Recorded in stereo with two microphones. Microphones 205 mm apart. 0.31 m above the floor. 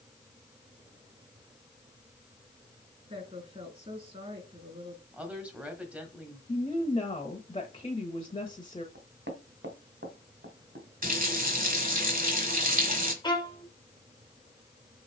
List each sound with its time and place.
3.1 s a woman speaking: 30° right (ahead or behind), 3.5 m
5.1 s a woman speaking: 5° right (ahead or behind), 1.8 m
6.5 s a woman speaking: 25° left (ahead or behind), 1.1 m
8.9 s knocking: 60° right (ahead or behind), 2 m
11.0 s a running tap: 40° right (ahead or behind), 1.5 m
13.2 s a violin: 20° left (ahead or behind), 1.5 m